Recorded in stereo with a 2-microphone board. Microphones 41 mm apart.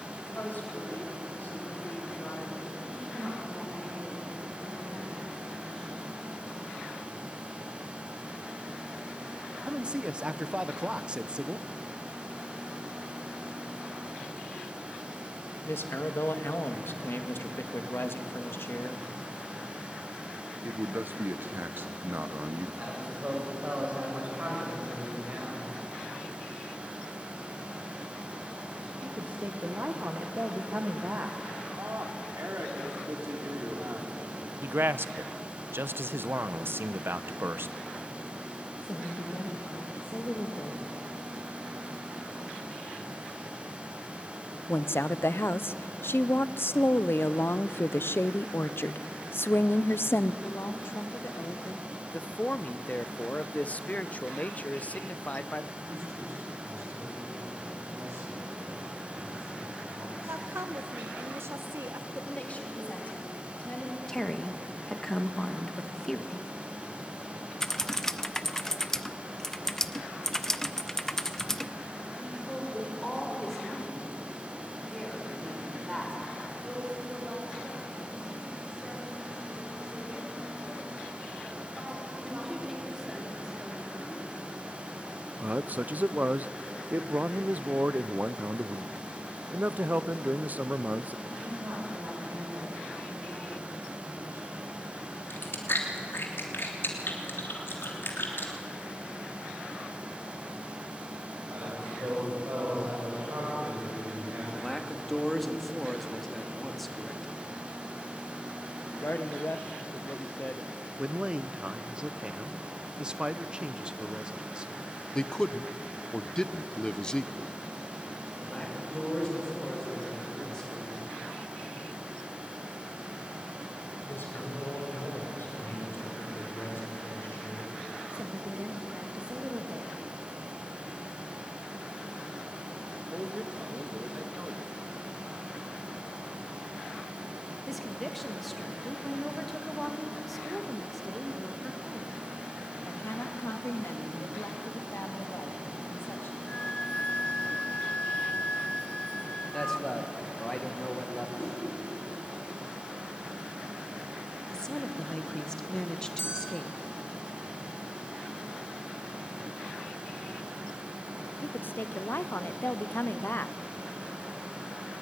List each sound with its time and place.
0.2 s a woman speaking: 50° left (ahead or behind), 5 m
2.8 s a woman speaking: 15° left (ahead or behind), 8 m
9.7 s a man speaking: 25° right (ahead or behind), 0.9 m
15.7 s a man speaking: 70° left (ahead or behind), 1.6 m
20.6 s a man speaking: 55° right (ahead or behind), 0.8 m
22.8 s a man speaking: 35° right (ahead or behind), 7 m
29.0 s a woman speaking: 45° right (ahead or behind), 1.5 m
31.8 s a man speaking: 75° right (ahead or behind), 4 m
34.6 s a man speaking: 65° right (ahead or behind), 0.8 m
38.8 s a woman speaking: 75° left (ahead or behind), 2 m
44.7 s a woman speaking: 70° left (ahead or behind), 0.6 m
50.4 s a woman speaking: 70° left (ahead or behind), 1.5 m
52.1 s a man speaking: 40° left (ahead or behind), 0.6 m
55.8 s a man speaking: 70° right (ahead or behind), 9.5 m
60.3 s a woman speaking: 75° right (ahead or behind), 1.3 m
62.1 s a woman speaking: 40° left (ahead or behind), 3.5 m
64.1 s a woman speaking: 15° left (ahead or behind), 1.5 m
67.6 s typing on a keyboard: 15° left (ahead or behind), 0.7 m
72.2 s a woman speaking: 5° left (ahead or behind), 5.5 m
76.6 s a woman speaking: 20° right (ahead or behind), 8 m
82.2 s a woman speaking: 5° right (ahead or behind), 5 m
85.4 s a man speaking: 45° right (ahead or behind), 0.6 m
91.3 s a woman speaking: 75° right (ahead or behind), 8 m
95.3 s chewing: 65° left (ahead or behind), 3 m
101.5 s a man speaking: 85° right, 7.5 m
104.5 s a man speaking: 5° left (ahead or behind), 2.5 m
108.9 s a man speaking: 55° left (ahead or behind), 0.8 m
111.0 s a man speaking: 20° right (ahead or behind), 0.6 m
115.2 s a man speaking: 20° left (ahead or behind), 0.6 m
118.4 s a man speaking: 20° left (ahead or behind), 7.5 m
124.0 s a man speaking: 65° left (ahead or behind), 5.5 m
128.1 s a woman speaking: 30° right (ahead or behind), 3 m
133.1 s a man speaking: 30° right (ahead or behind), 1.5 m
137.7 s a woman speaking: centre (ahead or behind), 1.7 m
142.8 s a woman speaking: 70° left (ahead or behind), 2.5 m
146.5 s a flute: 35° left (ahead or behind), 1.0 m
149.5 s a man speaking: 10° left (ahead or behind), 1.8 m
151.4 s a whoosh: 30° left (ahead or behind), 9.5 m
154.5 s a woman speaking: 20° left (ahead or behind), 1.5 m
156.2 s a bell: 80° left, 4 m
161.4 s a woman speaking: 55° left (ahead or behind), 0.6 m